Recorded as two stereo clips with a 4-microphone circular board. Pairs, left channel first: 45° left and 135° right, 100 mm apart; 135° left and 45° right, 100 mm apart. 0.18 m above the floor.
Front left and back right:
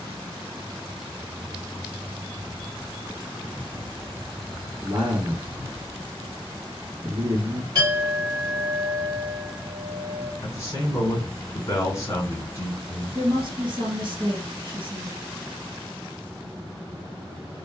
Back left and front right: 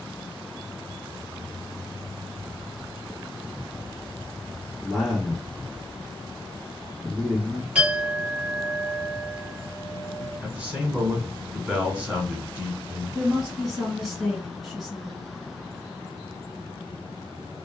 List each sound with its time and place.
4.8 s a man speaking: 135° right, 1.2 m
7.8 s a clink: 120° right, 1.4 m
10.4 s a man speaking: 25° left, 1.6 m
13.2 s a woman speaking: 135° right, 1.8 m